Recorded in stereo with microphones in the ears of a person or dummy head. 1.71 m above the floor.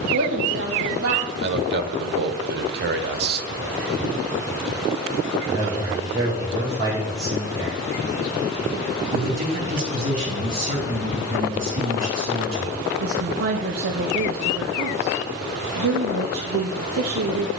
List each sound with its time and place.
0.1 s a woman speaking: 65° right (ahead or behind), 2.5 m
1.4 s a man speaking: 60° right (ahead or behind), 1.2 m
5.5 s a man speaking: 20° right (ahead or behind), 3 m
9.1 s a man speaking: 35° right (ahead or behind), 3 m
13.0 s a woman speaking: 55° right (ahead or behind), 0.7 m